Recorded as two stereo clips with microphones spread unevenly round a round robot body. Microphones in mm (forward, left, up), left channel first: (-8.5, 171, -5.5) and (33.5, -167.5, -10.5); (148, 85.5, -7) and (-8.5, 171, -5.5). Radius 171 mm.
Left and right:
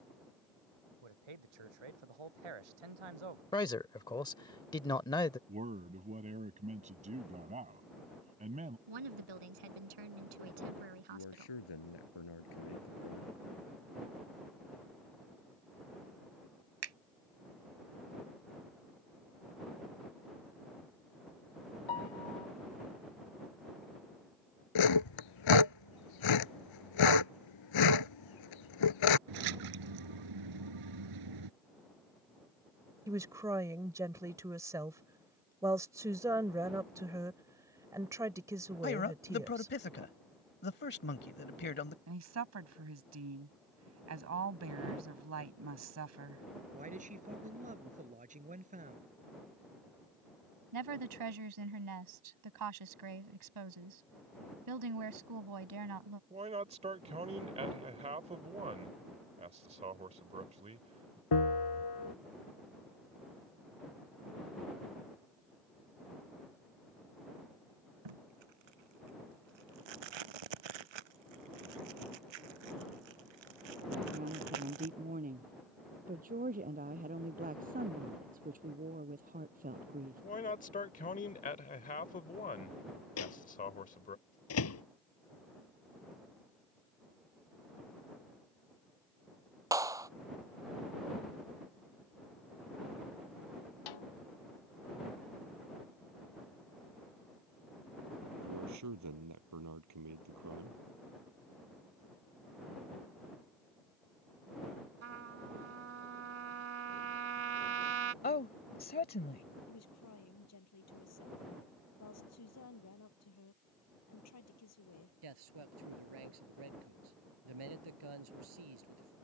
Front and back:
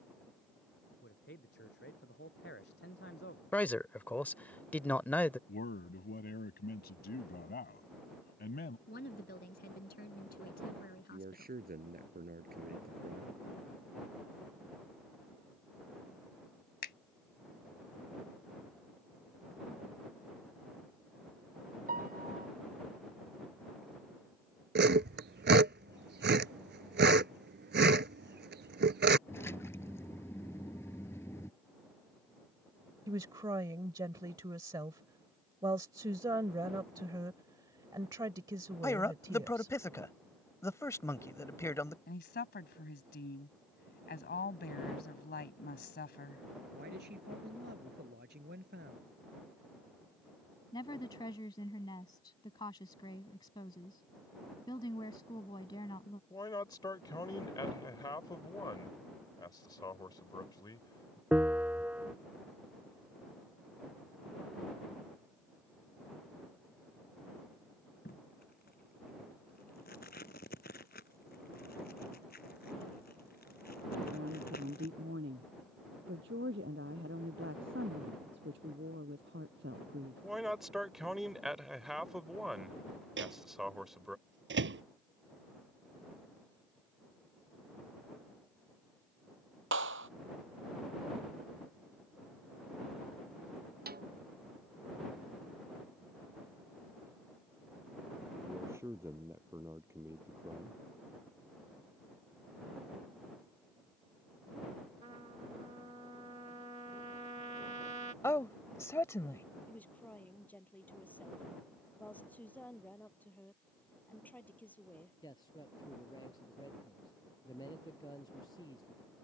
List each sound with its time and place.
1.0 s a man speaking: 90° right
3.5 s a man speaking: 35° left
5.5 s a man speaking: 15° right
8.9 s a woman speaking: 85° right
11.1 s a man speaking: 120° left
16.8 s a finger snap: 40° right
21.9 s a piano: 110° left
24.8 s sawing: 125° left
29.3 s a splash: 110° right
33.1 s a woman speaking: 155° right
38.8 s a man speaking: 40° left
42.1 s a woman speaking: 45° right
46.7 s a man speaking: 150° right
50.7 s a woman speaking: 100° right
56.3 s a man speaking: 50° right
61.3 s a bell: 70° left
68.0 s tape being pulled: 95° right
74.1 s a woman speaking: 150° right
80.2 s a man speaking: 65° left
83.2 s a microwave: 150° left
89.7 s a clap: 165° right
93.9 s a snare drum: 120° left
98.4 s a man speaking: 125° right
105.0 s a trumpet: 135° right
108.2 s a woman speaking: 40° left
109.7 s a woman speaking: 50° left
115.2 s a man speaking: 105° right